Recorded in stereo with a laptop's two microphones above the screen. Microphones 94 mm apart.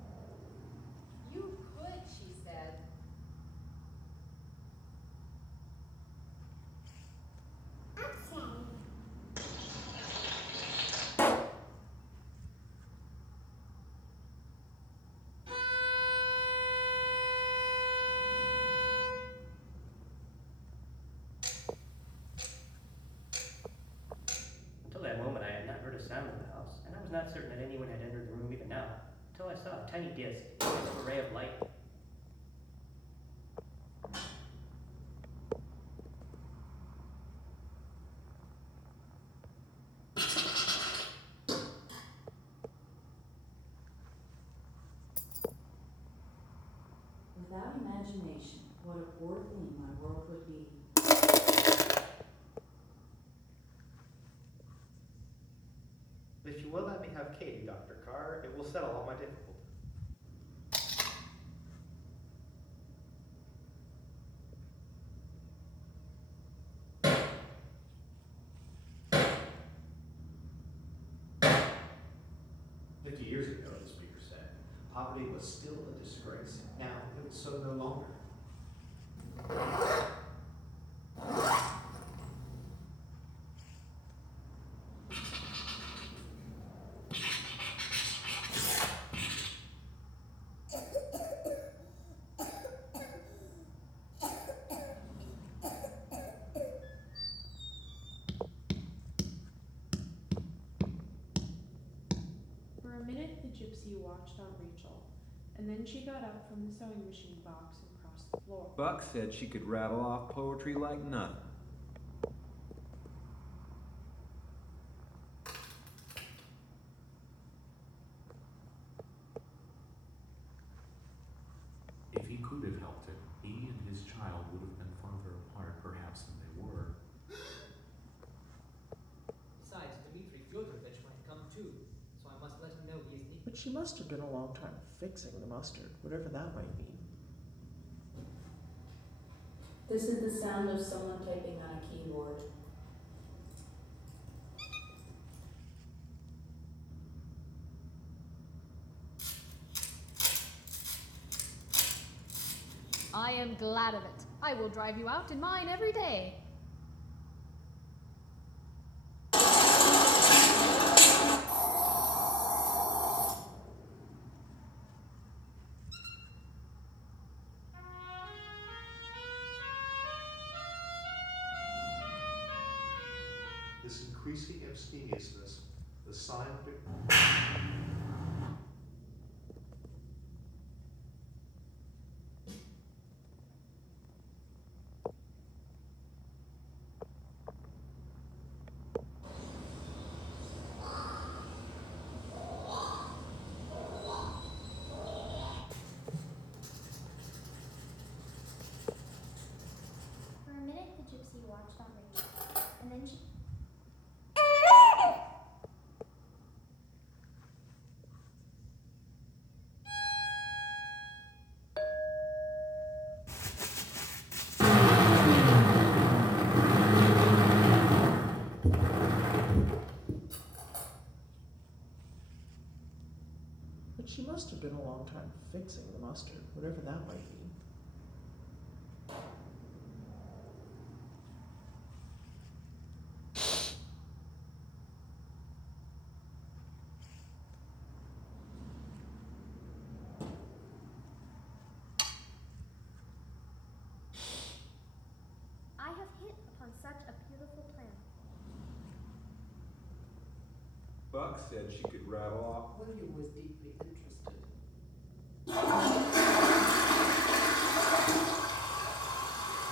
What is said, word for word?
You could, she said. Until that moment, I had not heard a sound in the house, and I was not certain that anyone had entered the room even now, until I saw a tiny disc emit a ray of light. Without imagination, what a poor thing my world would be. If you will let me have Katie, Doctor Carr, it will settle all my difficulties. Fifty years ago, the speaker said, poverty was still a disgrace. Now it was so no longer. For a minute, the gypsy watched Aunt Rachel, and then she got up from the sewing machine box and crossed the floor. Buck said she could rattle off poetry like nothing. If he could have helped it, he and his child would have been farther apart, perhaps, than they were. Besides, Dmitri Fyodorovich might come too, so I must let him know he is needed. But she must have been a long time fixing the mustard, whatever that might mean. This is the sound of someone typing on a keyboard. I am glad of it. I will drive you out in mine every day. This increasing abstemiousness, the sign of it. For a minute, the gypsy watched Aunt Rachel, and then she. But she must have been a long time fixing the mustard, whatever that might mean. I have hit upon such a beautiful plan. Buck said she could rattle off. William was deeply interested.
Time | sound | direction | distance
1.2 | a woman speaking | 30° left (ahead or behind) | 4 m
8.0 | a child speaking | 35° left (ahead or behind) | 2 m
9.4 | frying | 25° right (ahead or behind) | 2.5 m
11.2 | a pop | 25° left (ahead or behind) | 0.6 m
15.5 | a violin | 80° right | 2.5 m
21.4 | ticking | 55° right (ahead or behind) | 1.1 m
24.8 | a man speaking | 20° right (ahead or behind) | 2 m
30.6 | breaking glass | 65° right (ahead or behind) | 1.6 m
34.0 | a whoosh | 30° right (ahead or behind) | 5.5 m
40.2 | writing | 55° left (ahead or behind) | 1.6 m
41.5 | a thud | 75° right (ahead or behind) | 5.5 m
45.2 | keys jangling | 45° left (ahead or behind) | 0.7 m
47.4 | a woman speaking | 80° right | 2.5 m
51.0 | crushing | 35° left (ahead or behind) | 0.5 m
56.4 | a man speaking | 5° left (ahead or behind) | 5 m
60.7 | tape being pulled | 15° left (ahead or behind) | 1.0 m
67.0 | hammering | 45° right (ahead or behind) | 3.5 m
73.0 | a man speaking | 80° right | 5.5 m
79.2 | a zipper | 45° left (ahead or behind) | 1.2 m
85.1 | writing | 15° left (ahead or behind) | 2 m
88.5 | tearing paper | 30° left (ahead or behind) | 1.4 m
90.7 | a cough | 75° left (ahead or behind) | 1.5 m
96.8 | a squeak | centre (ahead or behind) | 3.5 m
98.3 | tapping | 15° right (ahead or behind) | 0.6 m
102.8 | a woman speaking | centre (ahead or behind) | 1.8 m
108.8 | a man speaking | 15° left (ahead or behind) | 1.4 m
115.5 | a crack | 10° left (ahead or behind) | 4 m
122.1 | a man speaking | 30° right (ahead or behind) | 3 m
127.3 | a gasp | centre (ahead or behind) | 1.9 m
129.6 | a man speaking | 45° right (ahead or behind) | 4 m
133.5 | a woman speaking | 35° right (ahead or behind) | 1.5 m
138.1 | typing on a keyboard | 70° right (ahead or behind) | 4.5 m
144.6 | a squeak | 10° left (ahead or behind) | 0.7 m
149.2 | a camera shutter | 40° left (ahead or behind) | 2.5 m
153.1 | a woman speaking | 35° left (ahead or behind) | 0.7 m
159.3 | a baby crying | 65° left (ahead or behind) | 1.2 m
161.5 | a hiss | 65° right (ahead or behind) | 5 m
165.9 | a squeak | 30° right (ahead or behind) | 1.1 m
167.7 | a trumpet | 85° right | 3.5 m
173.8 | a man speaking | 50° right (ahead or behind) | 2.5 m
176.9 | a clap | 35° right (ahead or behind) | 2.5 m
182.5 | a snare drum | 80° right | 4.5 m
189.2 | laughter | 70° right (ahead or behind) | 4.5 m
195.7 | writing | 60° right (ahead or behind) | 2 m
200.5 | a woman speaking | 25° left (ahead or behind) | 5 m
202.2 | cutlery clinking | 60° left (ahead or behind) | 1.4 m
204.4 | a baby crying | 75° left (ahead or behind) | 0.6 m
209.8 | a violin | 65° left (ahead or behind) | 1.3 m
211.8 | a clink | 45° left (ahead or behind) | 0.9 m
213.3 | crumpling | 30° left (ahead or behind) | 0.7 m
214.6 | a drill | 45° right (ahead or behind) | 1.3 m
220.3 | cutlery clinking | 45° right (ahead or behind) | 3 m
224.0 | a woman speaking | 50° right (ahead or behind) | 1.7 m
229.1 | a pop | 85° right | 2 m
233.3 | breathing | 10° left (ahead or behind) | 0.5 m
240.2 | a thud | 25° right (ahead or behind) | 6 m
242.0 | sawing | 55° right (ahead or behind) | 0.6 m
244.1 | breathing | 10° left (ahead or behind) | 5 m
245.8 | a woman speaking | 20° left (ahead or behind) | 1.7 m
251.1 | a man speaking | 20° left (ahead or behind) | 4.5 m
252.7 | a woman speaking | 25° right (ahead or behind) | 6 m
255.5 | a toilet flushing | 55° left (ahead or behind) | 3 m